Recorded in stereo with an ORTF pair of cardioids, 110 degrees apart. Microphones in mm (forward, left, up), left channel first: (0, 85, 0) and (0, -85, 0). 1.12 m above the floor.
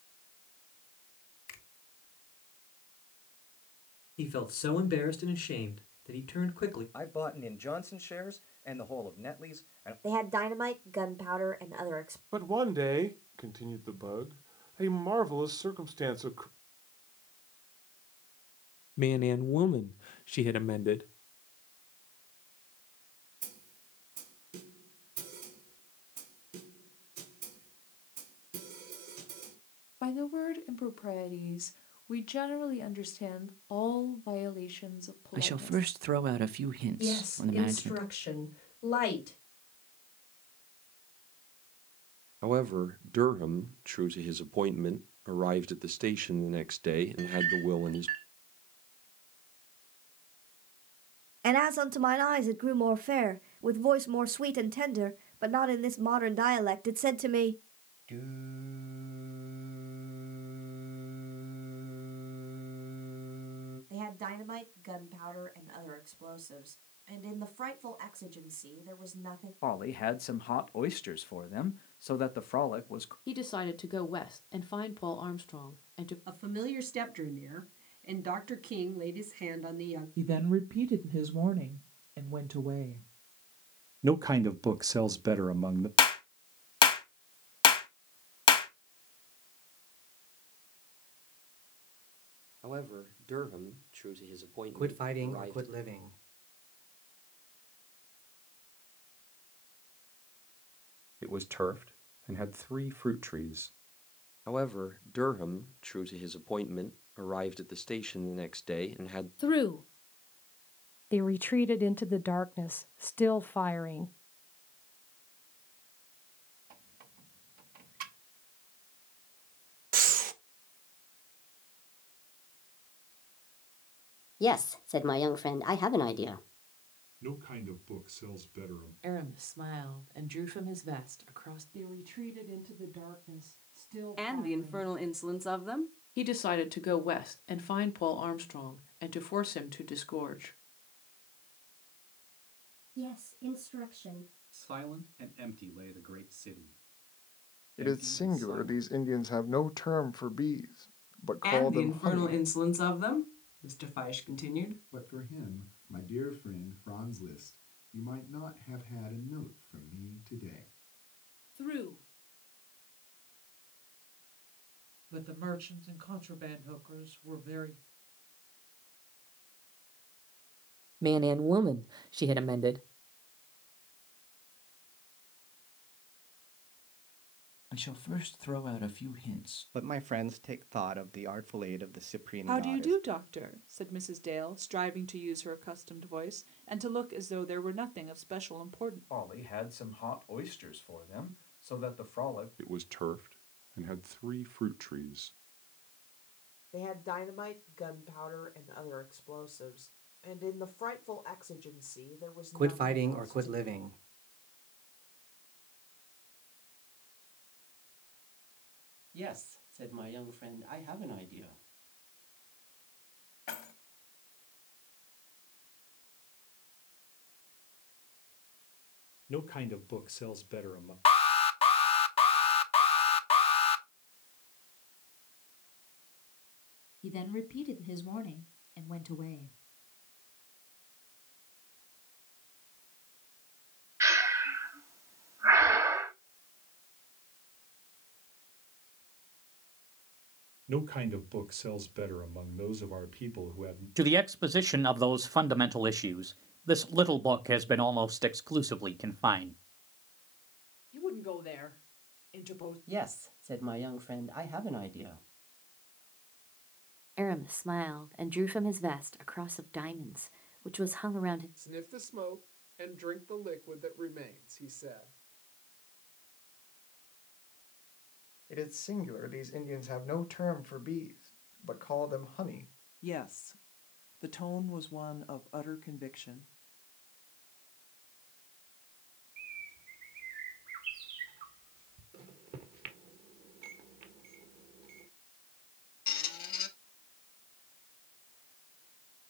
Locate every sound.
1.5 s a finger snap: 70° left, 2.5 m
4.2 s a man speaking: 65° left, 2.5 m
6.9 s a man speaking: 15° left, 1.0 m
10.0 s a woman speaking: 25° right, 1.0 m
12.3 s a man speaking: 20° right, 0.9 m
19.0 s a man speaking: 50° left, 0.5 m
23.4 s a snare drum: 70° right, 2.5 m
30.0 s a woman speaking: 65° left, 1.2 m
35.3 s a man speaking: 70° right, 0.6 m
37.0 s a woman speaking: 70° left, 2 m
42.4 s a man speaking: 60° right, 0.6 m
47.2 s a clink: 60° right, 2.0 m
51.4 s a woman speaking: 55° right, 0.6 m
58.1 s singing: 70° right, 2 m
63.9 s a woman speaking: 65° right, 2.5 m
69.6 s a man speaking: 65° left, 0.8 m
73.3 s a woman speaking: 25° left, 0.8 m
76.3 s a woman speaking: 60° right, 1.9 m
80.2 s a woman speaking: 55° right, 0.7 m
84.0 s a man speaking: 20° right, 0.7 m
86.0 s a clap: 30° left, 1.2 m
92.6 s a man speaking: 50° right, 1.1 m
94.8 s a man speaking: 55° right, 1.3 m
101.2 s a man speaking: 15° right, 1.0 m
104.5 s a man speaking: 5° left, 0.5 m
109.4 s a woman speaking: 25° left, 0.7 m
111.1 s a woman speaking: 10° left, 0.5 m
116.7 s a squeak: 60° right, 1.0 m
119.9 s breathing: 55° right, 0.8 m
124.4 s a woman speaking: 25° left, 0.8 m
127.2 s a man speaking: 70° right, 2.5 m
129.0 s a woman speaking: 65° right, 1.5 m
131.7 s a woman speaking: 60° right, 2.0 m
134.2 s a woman speaking: straight ahead, 0.8 m
136.2 s a woman speaking: 60° left, 1.2 m
143.0 s a woman speaking: 65° right, 2.5 m
144.5 s a man speaking: 65° right, 2.5 m
147.8 s a man speaking: 25° left, 0.5 m
151.4 s a woman speaking: 65° left, 2.5 m
154.9 s a man speaking: 65° left, 2.5 m
161.6 s a woman speaking: 70° left, 1.5 m
165.1 s a man speaking: 65° right, 2.5 m
171.0 s a man speaking: 25° right, 0.7 m
177.7 s a man speaking: 35° left, 1.3 m
179.7 s a man speaking: 45° right, 0.7 m
182.5 s a woman speaking: 45° right, 1.0 m
189.1 s a man speaking: 65° left, 2.0 m
192.6 s a man speaking: 65° right, 0.6 m
196.7 s a woman speaking: 55° left, 1.5 m
202.6 s a man speaking: 60° right, 1.3 m
209.1 s a woman speaking: 70° right, 2.5 m
213.5 s keys jangling: 65° left, 2 m
219.3 s a man speaking: 55° left, 1.3 m
221.1 s an alarm: 35° left, 0.8 m
227.0 s a woman speaking: 50° left, 1.7 m
234.0 s breathing: 15° right, 0.7 m
240.7 s a man speaking: 65° right, 1.6 m
244.0 s a man speaking: 20° right, 0.7 m
250.9 s a woman speaking: 65° left, 1.6 m
252.9 s a woman speaking: 20° right, 1.1 m
257.2 s a woman speaking: 10° right, 0.8 m
261.6 s a woman speaking: 50° right, 1.3 m
268.5 s a man speaking: 60° left, 1.6 m
273.0 s a woman speaking: 55° left, 0.9 m
279.4 s a bird: 70° right, 2.5 m
282.1 s a microwave: 60° right, 1.4 m
286.1 s a squeak: 65° left, 1.3 m